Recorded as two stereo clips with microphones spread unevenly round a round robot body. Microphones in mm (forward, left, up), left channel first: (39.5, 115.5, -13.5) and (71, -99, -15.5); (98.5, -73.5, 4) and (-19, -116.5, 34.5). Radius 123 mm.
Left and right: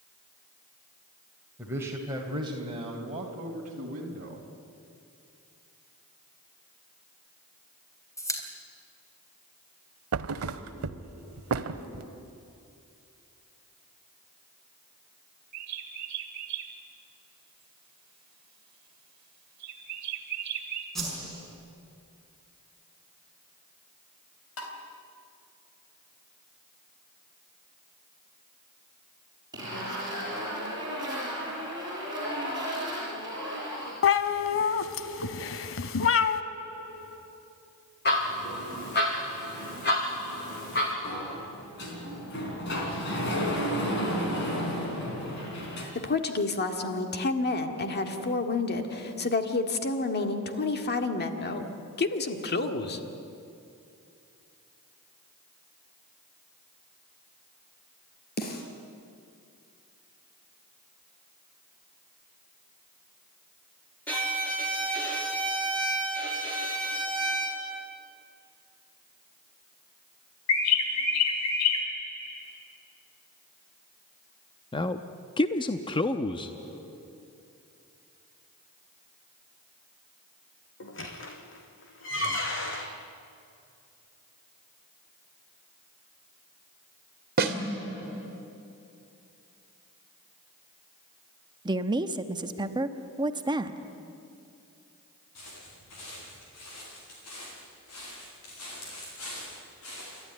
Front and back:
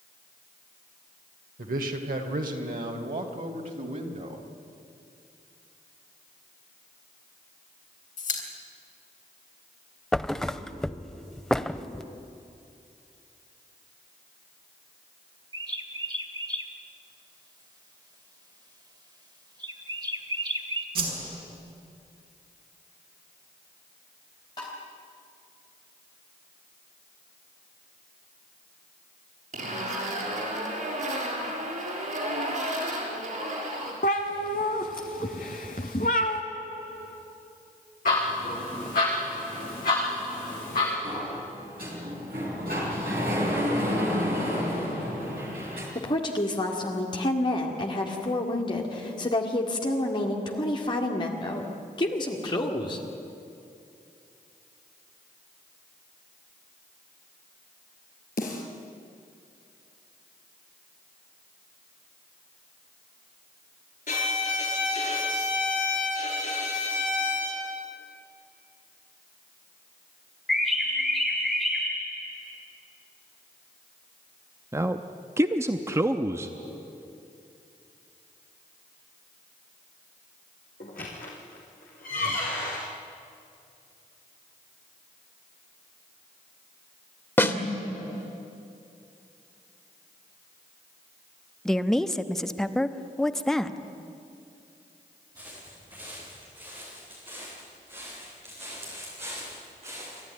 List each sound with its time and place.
1.6 s a man speaking: 165° right, 2.5 m; by 4.4 s 140° right, 3.5 m
8.2 s a pop: 20° left, 3.5 m
10.1 s a thud: 70° right, 1.0 m
15.5 s a bird: 100° right, 2 m
20.9 s a whoosh: 175° right, 6 m
24.6 s tapping: 90° left, 3 m
29.5 s a zipper: 155° right, 6.5 m
34.0 s a cat meowing: 80° left, 1.0 m
38.0 s ticking: 60° left, 9.5 m
41.0 s a sliding door: 150° left, 3.5 m
46.0 s a woman speaking: 65° left, 1.9 m
51.4 s a man speaking: 65° left, 1.7 m
58.4 s a snare drum: 55° left, 3.5 m
64.1 s a violin: 15° left, 6 m
70.5 s a bird: 110° left, 3 m
74.7 s a man speaking: 125° left, 0.6 m
80.8 s a squeak: 70° left, 3 m
87.4 s a snare drum: 45° right, 2 m
91.7 s a woman speaking: 35° right, 0.9 m
95.3 s footsteps: 125° left, 9 m; by 100.2 s 140° left, 10 m